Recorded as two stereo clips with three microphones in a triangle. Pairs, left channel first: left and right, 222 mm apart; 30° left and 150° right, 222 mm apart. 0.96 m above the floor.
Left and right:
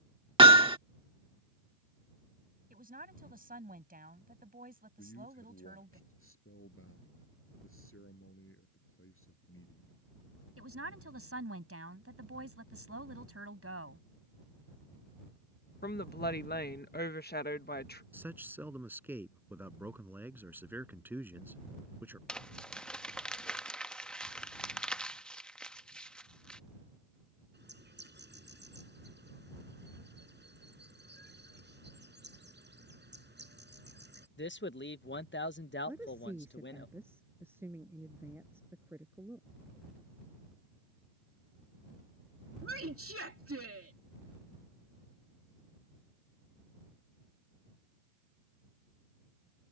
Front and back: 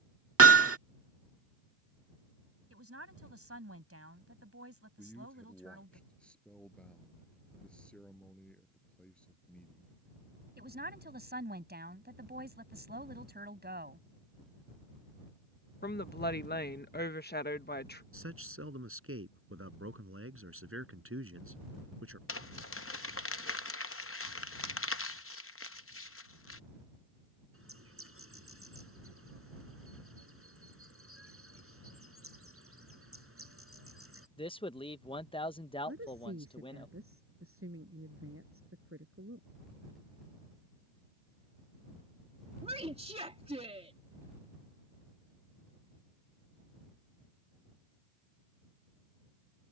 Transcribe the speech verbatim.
It was not until the sun went down that the boys let the, the slow little turtle go. Spellbound at the ceremony at the place of meeting. It was not until the sun went down that the boys let the slow little turtle go. From the bloody lane, overshadowed by a tr- Such seldom escape without broken legs or severe contusions, which are... This would leave one thousand doubtful ones to win over. Assuming in advance a critical look. Rejected!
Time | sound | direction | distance
0.4 | hammering | 160° right | ?
2.7 | a woman speaking | 140° right | ?
5.0 | a man speaking | 115° left | ?
10.6 | a woman speaking | 105° right | ?
15.8 | a woman speaking | 60° left | ?
18.1 | a man speaking | 170° right | ?
22.3 | crumpling | 5° left | ?
27.5 | a bird | 130° right | ?
34.4 | a man speaking | 90° left | ?
35.9 | a woman speaking | 170° right | ?
42.6 | a woman speaking | 85° right | ?